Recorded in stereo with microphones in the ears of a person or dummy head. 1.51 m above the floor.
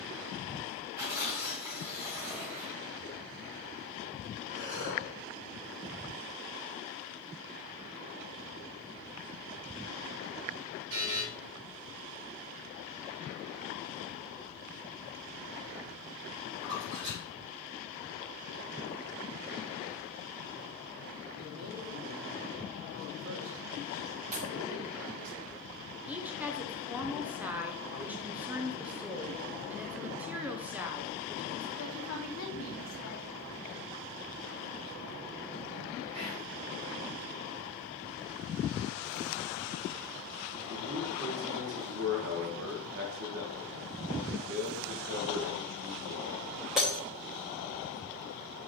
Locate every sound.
1.0 s tearing paper: 15° right (ahead or behind), 3.5 m
4.5 s breathing: 35° right (ahead or behind), 3.5 m
10.9 s a buzzer: 75° right (ahead or behind), 2 m
16.6 s a splash: 30° right (ahead or behind), 3.5 m
21.4 s a man speaking: 80° right, 2.5 m
24.3 s a pop: 40° right (ahead or behind), 1.4 m
26.1 s a woman speaking: 5° right (ahead or behind), 0.8 m
31.8 s a woman speaking: 65° left (ahead or behind), 1.7 m
36.1 s whispering: 80° right, 3 m
40.7 s a man speaking: 70° right (ahead or behind), 1.9 m
46.8 s breaking glass: centre (ahead or behind), 1.1 m